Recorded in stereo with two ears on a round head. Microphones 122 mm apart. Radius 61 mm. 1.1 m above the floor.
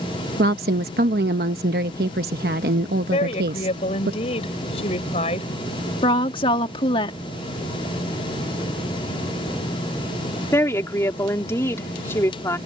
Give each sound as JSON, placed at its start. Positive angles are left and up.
{"t": 0.4, "sound": "a woman speaking", "side_deg": -80}
{"t": 3.1, "sound": "a woman speaking", "side_deg": 50}
{"t": 6.0, "sound": "a woman speaking", "side_deg": 40}
{"t": 10.5, "sound": "a woman speaking", "side_deg": 20}